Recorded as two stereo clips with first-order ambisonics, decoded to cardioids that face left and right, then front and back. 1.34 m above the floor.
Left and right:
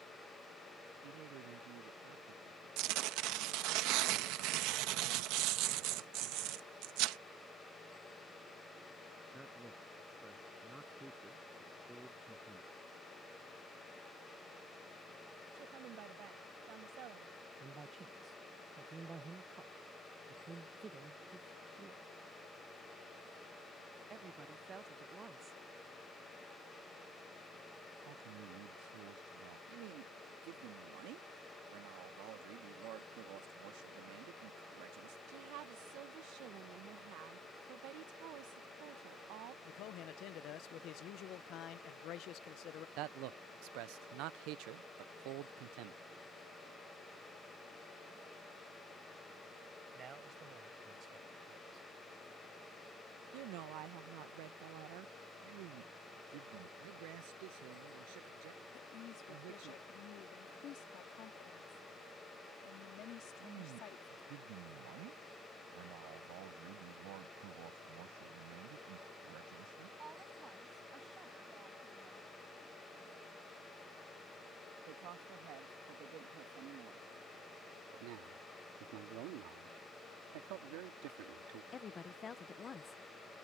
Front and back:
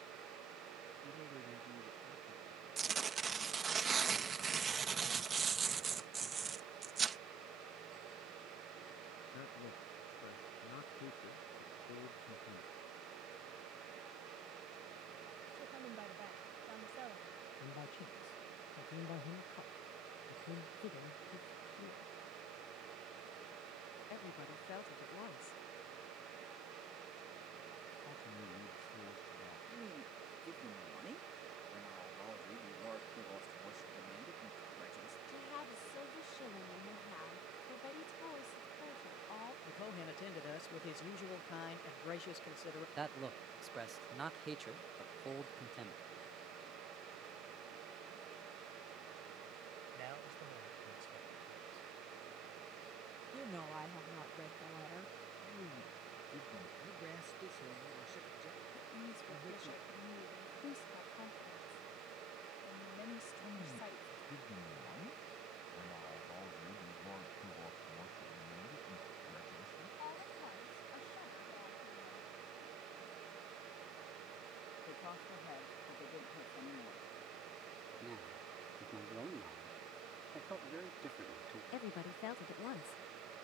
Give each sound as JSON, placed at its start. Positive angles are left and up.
{"t": 1.0, "sound": "a man speaking", "azimuth_deg": -125}
{"t": 2.8, "sound": "tearing paper", "azimuth_deg": -115}
{"t": 9.3, "sound": "a man speaking", "azimuth_deg": -5}
{"t": 15.5, "sound": "a woman speaking", "azimuth_deg": -135}
{"t": 17.6, "sound": "a man speaking", "azimuth_deg": -15}
{"t": 24.1, "sound": "a woman speaking", "azimuth_deg": -20}
{"t": 28.1, "sound": "a man speaking", "azimuth_deg": -65}
{"t": 29.7, "sound": "a man speaking", "azimuth_deg": -110}
{"t": 35.3, "sound": "a woman speaking", "azimuth_deg": -55}
{"t": 39.6, "sound": "a man speaking", "azimuth_deg": 50}
{"t": 43.0, "sound": "a man speaking", "azimuth_deg": -110}
{"t": 49.9, "sound": "a man speaking", "azimuth_deg": -155}
{"t": 53.3, "sound": "a woman speaking", "azimuth_deg": -100}
{"t": 55.4, "sound": "a man speaking", "azimuth_deg": -75}
{"t": 56.8, "sound": "a man speaking", "azimuth_deg": -110}
{"t": 58.7, "sound": "a woman speaking", "azimuth_deg": 45}
{"t": 63.4, "sound": "a man speaking", "azimuth_deg": -70}
{"t": 70.0, "sound": "a woman speaking", "azimuth_deg": -15}
{"t": 74.9, "sound": "a woman speaking", "azimuth_deg": -45}
{"t": 77.9, "sound": "a man speaking", "azimuth_deg": -105}
{"t": 81.7, "sound": "a woman speaking", "azimuth_deg": 25}